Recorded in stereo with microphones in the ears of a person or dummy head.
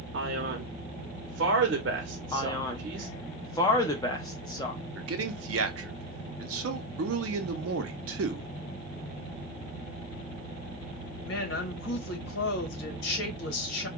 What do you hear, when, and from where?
0.1 s a man speaking: 65° right (ahead or behind), 0.9 m
2.3 s a man speaking: 15° left (ahead or behind), 0.9 m
5.0 s a man speaking: 80° right, 0.8 m
11.2 s a woman speaking: 75° left (ahead or behind), 1.5 m